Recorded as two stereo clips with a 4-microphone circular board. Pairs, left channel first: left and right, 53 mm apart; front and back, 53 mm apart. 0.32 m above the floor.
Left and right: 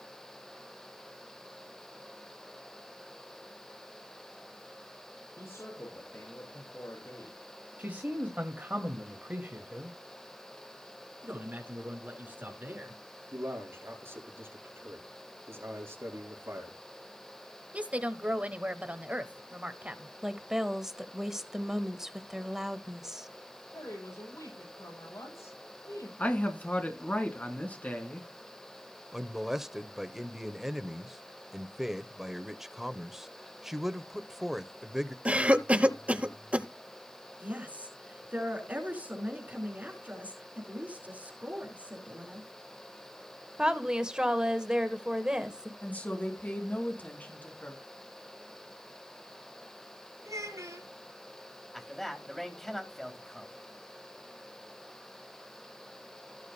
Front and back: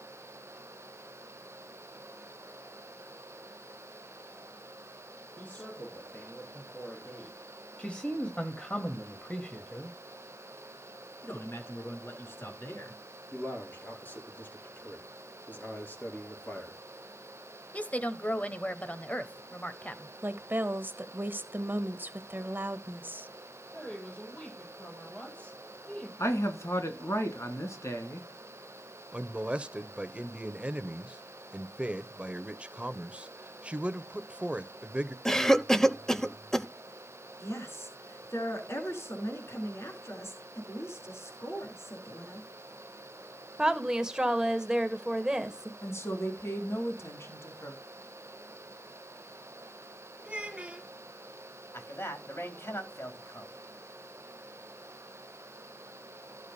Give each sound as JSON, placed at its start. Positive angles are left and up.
{"t": 5.4, "sound": "a man speaking", "azimuth_deg": 60, "distance_m": 4.5}
{"t": 7.8, "sound": "a man speaking", "azimuth_deg": -55, "distance_m": 1.8}
{"t": 11.2, "sound": "a man speaking", "azimuth_deg": -40, "distance_m": 4.5}
{"t": 13.3, "sound": "a man speaking", "azimuth_deg": -55, "distance_m": 5.0}
{"t": 17.7, "sound": "a woman speaking", "azimuth_deg": -45, "distance_m": 1.1}
{"t": 20.2, "sound": "a woman speaking", "azimuth_deg": -170, "distance_m": 1.3}
{"t": 23.7, "sound": "a woman speaking", "azimuth_deg": 70, "distance_m": 9.0}
{"t": 26.2, "sound": "a man speaking", "azimuth_deg": 25, "distance_m": 3.0}
{"t": 29.1, "sound": "a man speaking", "azimuth_deg": -160, "distance_m": 0.9}
{"t": 35.2, "sound": "a cough", "azimuth_deg": -70, "distance_m": 0.9}
{"t": 37.4, "sound": "a woman speaking", "azimuth_deg": -35, "distance_m": 4.5}
{"t": 43.6, "sound": "a woman speaking", "azimuth_deg": -130, "distance_m": 1.5}
{"t": 45.8, "sound": "a woman speaking", "azimuth_deg": 30, "distance_m": 3.5}
{"t": 50.2, "sound": "a child speaking", "azimuth_deg": -105, "distance_m": 4.5}
{"t": 51.7, "sound": "a man speaking", "azimuth_deg": 5, "distance_m": 2.5}